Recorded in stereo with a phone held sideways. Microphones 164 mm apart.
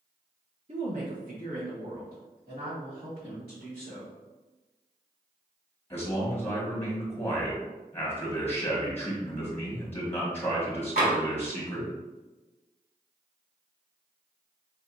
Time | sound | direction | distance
0.7 | a woman speaking | 40° right (ahead or behind) | 0.6 m
5.9 | a man speaking | 10° left (ahead or behind) | 1.0 m
11.0 | tapping | 70° right (ahead or behind) | 1.7 m